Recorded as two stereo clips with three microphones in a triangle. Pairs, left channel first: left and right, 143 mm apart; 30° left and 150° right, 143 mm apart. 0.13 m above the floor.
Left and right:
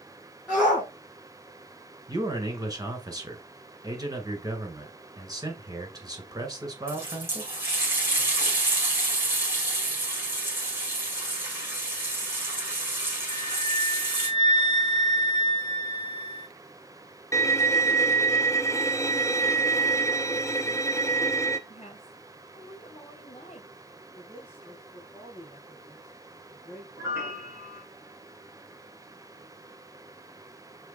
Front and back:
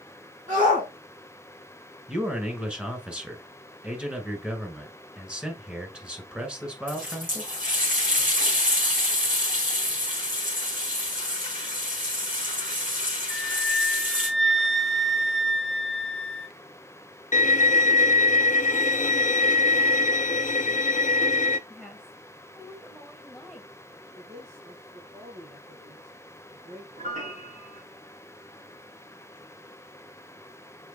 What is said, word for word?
You are an English officer, agent of your government, and sent here to suppress this vile traffic? Great.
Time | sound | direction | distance
0.5 | a shout | 170° right | 4.5 m
2.1 | a man speaking | 75° right | 1.6 m
6.9 | a running tap | 165° right | 5.5 m
13.3 | a flute | 110° left | 0.8 m
17.3 | a violin | 25° left | 0.6 m
21.7 | a woman speaking | 125° left | 2.5 m
24.1 | a man speaking | 170° right | 3 m
27.0 | a piano | 165° right | 6 m